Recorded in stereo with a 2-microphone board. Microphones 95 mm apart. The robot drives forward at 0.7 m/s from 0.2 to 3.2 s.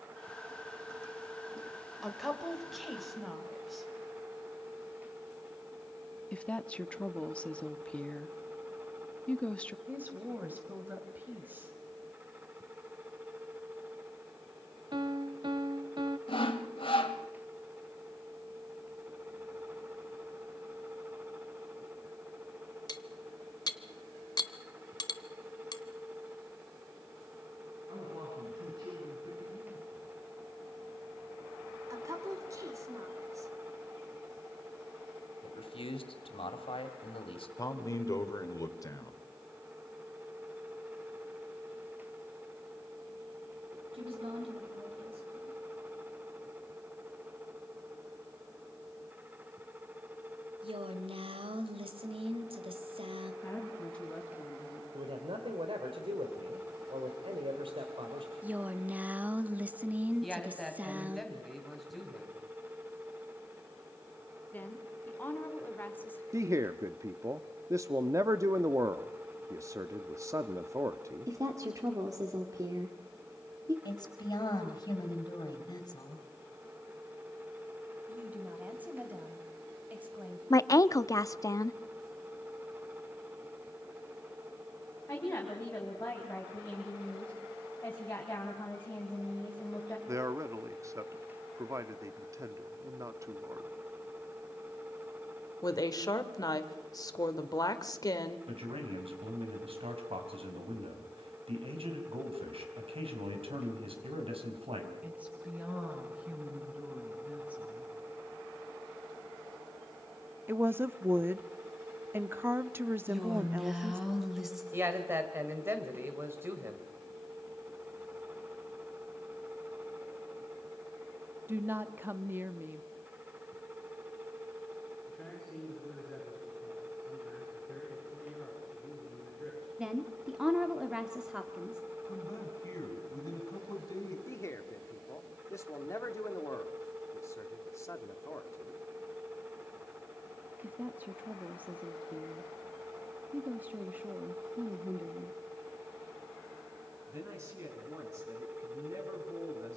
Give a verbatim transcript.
A couple of case knives. If that's your trouble, says old Pierre, you go straight. His wars build up peace. A couple of case knives. It refused to modify it in the least. Tom leaned over and looked down. He was going to the holiday school. You're now listening to the sound. Who would have nothing whatever to do with me, or with any of her stepfathers. You're now listening to the sound. Then, the Honorable Erastus... See here, good people. This will never do in the world, he asserted with sudden authority. If that's your trouble, says old Pierre. It's beyond human enduring, that's all. You do not answer, madame, exclaimed... My ankle, gasped Anne. I do not believe it was light, right, the angel mused, as he got down upon his hands and knees and looked up... They are readily accepted, provided they be tender and not too large. With a sharp knife, score the black skin... The geraniums blooming in the starch boxes in the window. The aged goldfish occasionally turning his iridescent flame. It's beyond human enduring, that's all. It was of wood and carved to resemble an elephant's... He added that an indemnity was due him. Do not come near me. Then, the Honorable Erastus Hopkins. Come back here within a couple of days. Be here, good people. This will never do in the world, he asserted with sudden authority. If that's your trouble, says old Pierre, you go straight ashore, none will hinder you. Then I see at once that it could never hold as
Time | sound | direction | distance
2.0 | a woman speaking | centre (ahead or behind) | 2 m
6.3 | a woman speaking | 10° left (ahead or behind) | 0.7 m
9.8 | a woman speaking | 20° right (ahead or behind) | 3 m
14.9 | a piano | 50° right (ahead or behind) | 0.6 m
16.3 | sawing | 65° left (ahead or behind) | 2 m
22.9 | cutlery clinking | 45° left (ahead or behind) | 1.2 m
27.9 | a man speaking | 50° right (ahead or behind) | 7.5 m
31.9 | a woman speaking | 35° right (ahead or behind) | 2 m
35.4 | a man speaking | 70° left (ahead or behind) | 2.5 m
37.6 | a man speaking | 35° left (ahead or behind) | 2 m
43.9 | a woman speaking | 75° right (ahead or behind) | 7.5 m
50.6 | a woman speaking | 75° right (ahead or behind) | 2.5 m
53.4 | a woman speaking | 15° left (ahead or behind) | 8 m
54.9 | a man speaking | 70° right (ahead or behind) | 2.5 m
58.4 | a woman speaking | 15° right (ahead or behind) | 0.5 m
60.2 | a man speaking | centre (ahead or behind) | 4.5 m
64.5 | a woman speaking | 20° left (ahead or behind) | 2 m
66.3 | a man speaking | 35° right (ahead or behind) | 0.8 m
71.3 | a woman speaking | 35° right (ahead or behind) | 1.8 m
73.8 | a woman speaking | 40° left (ahead or behind) | 5 m
78.1 | a woman speaking | 15° right (ahead or behind) | 3.5 m
80.5 | a woman speaking | 35° left (ahead or behind) | 0.6 m
85.1 | a woman speaking | 20° left (ahead or behind) | 5 m
90.1 | a man speaking | 35° right (ahead or behind) | 1.0 m
95.6 | a woman speaking | 40° left (ahead or behind) | 1.8 m
98.5 | a man speaking | 75° right (ahead or behind) | 5 m
105.0 | a woman speaking | 15° right (ahead or behind) | 8.5 m
110.5 | a woman speaking | 25° right (ahead or behind) | 0.8 m
113.1 | a woman speaking | 5° right (ahead or behind) | 4.5 m
114.7 | a man speaking | 25° right (ahead or behind) | 3 m
121.5 | a woman speaking | 25° right (ahead or behind) | 0.7 m
125.1 | a man speaking | 5° left (ahead or behind) | 8 m
129.8 | a woman speaking | 10° right (ahead or behind) | 1.3 m
132.1 | a man speaking | 35° left (ahead or behind) | 6 m
134.3 | a man speaking | 30° left (ahead or behind) | 1.9 m
140.6 | a woman speaking | 20° right (ahead or behind) | 1.0 m
147.1 | a man speaking | 30° right (ahead or behind) | 7 m